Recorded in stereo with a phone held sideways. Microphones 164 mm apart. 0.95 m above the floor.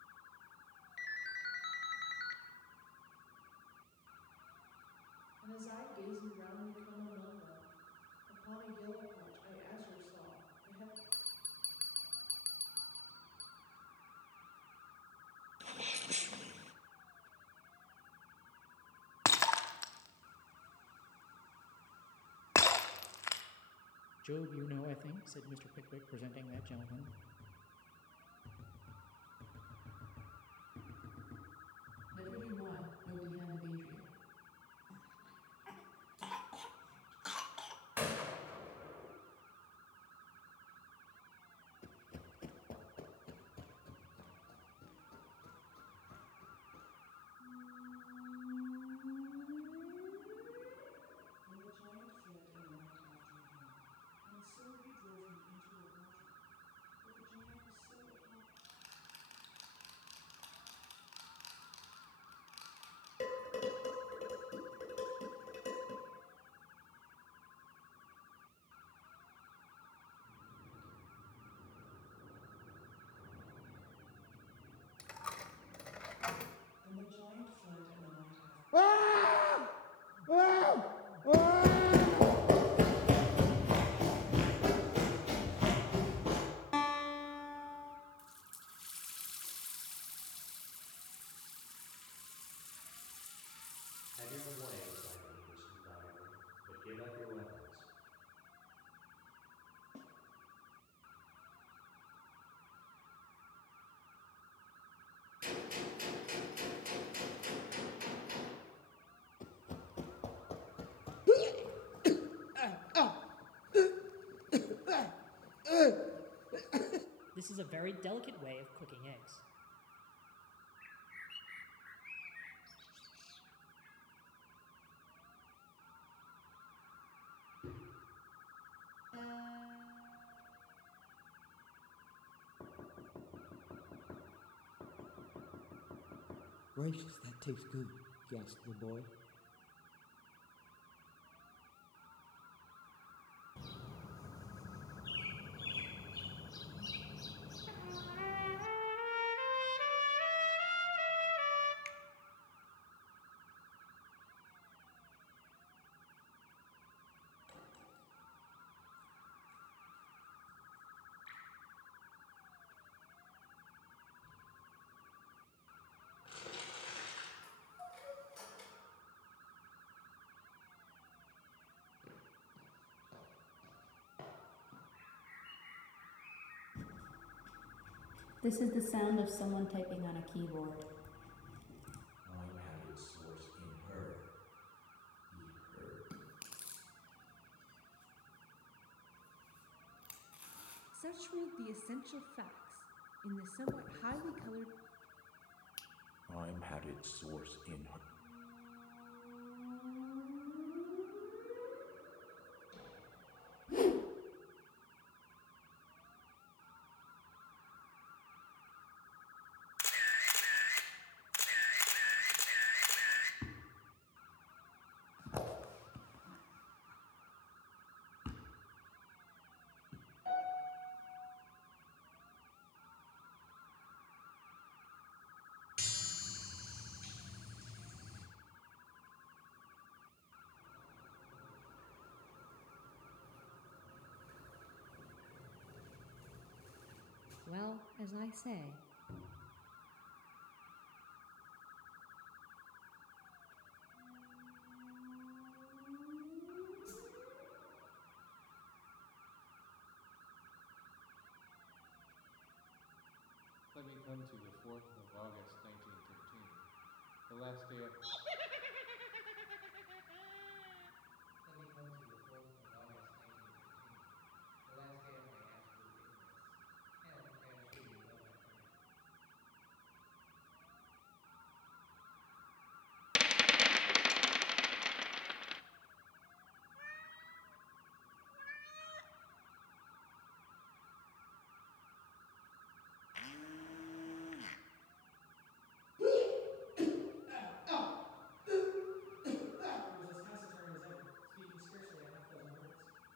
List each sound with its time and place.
1.0 s a ringtone: 85° left, 1.2 m
5.4 s a woman speaking: 70° left (ahead or behind), 4.5 m
11.0 s a bell: 10° left (ahead or behind), 1.2 m
15.6 s a sneeze: 45° right (ahead or behind), 1.0 m
19.2 s breaking glass: 15° left (ahead or behind), 0.8 m
24.2 s a man speaking: 55° left (ahead or behind), 1.1 m
26.5 s tapping: 15° left (ahead or behind), 3.5 m
32.1 s a woman speaking: 60° left (ahead or behind), 6.5 m
34.9 s a cough: 5° right (ahead or behind), 1.1 m
38.0 s a gunshot: 10° right (ahead or behind), 2 m
41.8 s running footsteps: 45° left (ahead or behind), 1.2 m; by 46.9 s 75° left (ahead or behind), 4 m
47.4 s a squeak: 60° left (ahead or behind), 0.8 m
51.5 s a woman speaking: 75° right (ahead or behind), 7.5 m
57.4 s ticking: 45° right (ahead or behind), 2.5 m
63.2 s dishes clattering: 45° left (ahead or behind), 3.5 m
70.2 s snoring: 30° right (ahead or behind), 7 m
75.0 s a dropped coin: 5° left (ahead or behind), 1.3 m
76.8 s a woman speaking: 50° right (ahead or behind), 6 m
78.7 s a scream: 65° left (ahead or behind), 0.7 m
81.3 s running footsteps: 65° right (ahead or behind), 2.5 m; by 86.4 s 40° right (ahead or behind), 8 m
86.7 s a guitar: 5° left (ahead or behind), 2.5 m
88.2 s a running tap: centre (ahead or behind), 1.0 m
94.2 s a man speaking: 5° right (ahead or behind), 4 m
100.0 s a snare drum: 45° right (ahead or behind), 1.9 m
105.4 s a gunshot: 60° right (ahead or behind), 2 m
109.4 s running footsteps: 55° left (ahead or behind), 1.8 m; by 112.3 s 25° left (ahead or behind), 3.5 m
111.3 s a shout: 70° left (ahead or behind), 0.7 m
117.3 s a man speaking: 50° right (ahead or behind), 1.0 m
120.8 s a bird: 5° left (ahead or behind), 0.9 m
127.6 s a thud: 55° right (ahead or behind), 9 m
129.1 s a guitar: 45° right (ahead or behind), 6 m
132.6 s knocking: 25° left (ahead or behind), 2 m
136.8 s a man speaking: 35° left (ahead or behind), 1.0 m
143.6 s a bird: 20° left (ahead or behind), 0.8 m
147.7 s a trumpet: 50° right (ahead or behind), 1.1 m
151.8 s a finger snap: 65° right (ahead or behind), 0.9 m
157.5 s a crack: 35° left (ahead or behind), 5.5 m
164.2 s crumpling: 30° left (ahead or behind), 4.5 m
167.4 s a chime: 5° left (ahead or behind), 5 m
172.0 s footsteps: 80° right, 7 m; by 174.8 s 50° right (ahead or behind), 5.5 m
174.9 s a bird: 70° right (ahead or behind), 5 m
176.8 s typing on a keyboard: 45° left (ahead or behind), 1.4 m
182.2 s a man speaking: 85° right, 6.5 m
186.1 s chewing: 10° right (ahead or behind), 2 m
190.9 s a woman speaking: 75° right (ahead or behind), 1.1 m
193.7 s a finger snap: 25° left (ahead or behind), 0.5 m
196.3 s a man speaking: 10° left (ahead or behind), 1.4 m
198.1 s a squeak: 80° left, 7 m
203.7 s a whoosh: 55° left (ahead or behind), 0.9 m
209.8 s a camera shutter: 15° left (ahead or behind), 1.0 m
213.4 s a thud: 15° right (ahead or behind), 1.9 m
220.2 s a piano: 60° right (ahead or behind), 9 m
225.8 s a chime: 65° right (ahead or behind), 3 m
230.5 s a zipper: 75° left (ahead or behind), 5 m
237.5 s a woman speaking: 65° right (ahead or behind), 0.8 m
239.1 s a cupboard door: 75° right (ahead or behind), 2 m
243.9 s a squeak: 65° right (ahead or behind), 9 m
246.8 s a whoosh: 85° left, 6 m
253.8 s a man speaking: 30° left (ahead or behind), 2 m
258.0 s laughter: 40° right (ahead or behind), 0.5 m
261.5 s a man speaking: 80° right, 5 m
267.7 s a camera shutter: 20° left (ahead or behind), 3.5 m
273.1 s a rattle: 5° right (ahead or behind), 0.5 m
276.8 s a cat meowing: 80° right, 0.7 m
283.1 s a blender: 45° left (ahead or behind), 0.9 m
286.0 s a shout: 75° right (ahead or behind), 7.5 m
289.9 s a man speaking: 35° right (ahead or behind), 9 m